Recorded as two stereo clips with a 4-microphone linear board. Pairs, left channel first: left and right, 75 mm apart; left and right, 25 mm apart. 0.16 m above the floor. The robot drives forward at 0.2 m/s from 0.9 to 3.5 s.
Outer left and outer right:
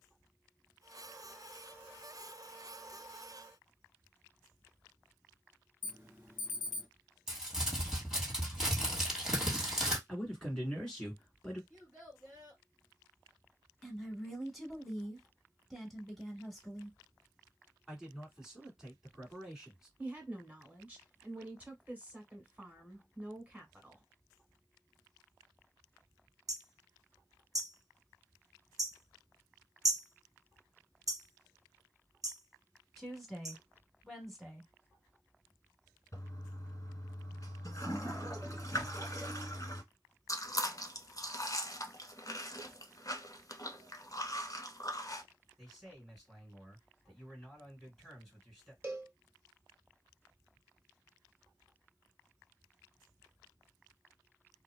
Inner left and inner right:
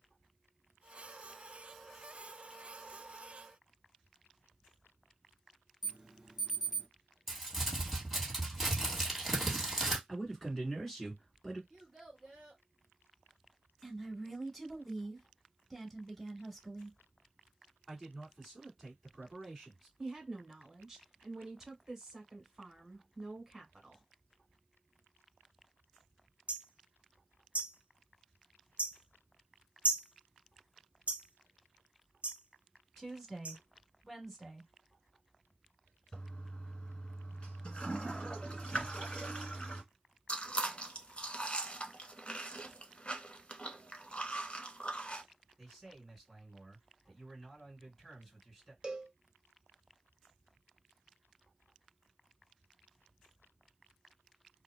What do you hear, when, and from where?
5.8 s an alarm: 25° right (ahead or behind), 1.2 m
7.3 s crumpling: 5° right (ahead or behind), 1.6 m
10.1 s a man speaking: 10° left (ahead or behind), 1.9 m
11.7 s a child speaking: centre (ahead or behind), 1.6 m
13.8 s a woman speaking: centre (ahead or behind), 1.1 m
17.9 s a man speaking: 5° right (ahead or behind), 1.6 m
20.0 s a woman speaking: 20° right (ahead or behind), 1.1 m
26.5 s hammering: 55° right (ahead or behind), 0.6 m
33.0 s a woman speaking: centre (ahead or behind), 1.0 m
36.1 s a toilet flushing: 40° left (ahead or behind), 1.3 m
40.3 s chewing: 50° left (ahead or behind), 0.6 m
45.6 s a man speaking: centre (ahead or behind), 2 m
48.8 s a cowbell: 30° right (ahead or behind), 0.6 m